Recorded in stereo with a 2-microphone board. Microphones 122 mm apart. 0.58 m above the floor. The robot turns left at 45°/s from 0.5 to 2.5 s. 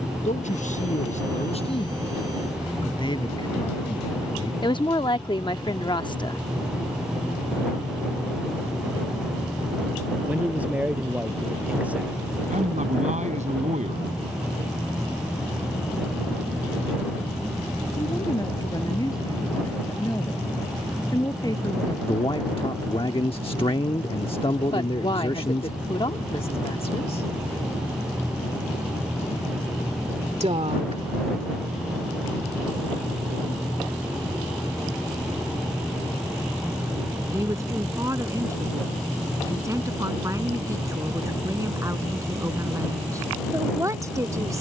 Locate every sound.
0.2 s a man speaking: 105° left; by 2.0 s 35° left
2.8 s a man speaking: 40° left (ahead or behind)
4.6 s a woman speaking: 40° left (ahead or behind)
10.3 s a man speaking: 10° right (ahead or behind)
12.5 s a man speaking: 75° right (ahead or behind)
18.0 s a woman speaking: 30° left (ahead or behind)
22.1 s a man speaking: 45° left (ahead or behind)
24.7 s a woman speaking: 45° left (ahead or behind)
30.4 s a woman speaking: 60° right (ahead or behind)
37.3 s a woman speaking: 25° right (ahead or behind)
43.5 s a woman speaking: 25° right (ahead or behind)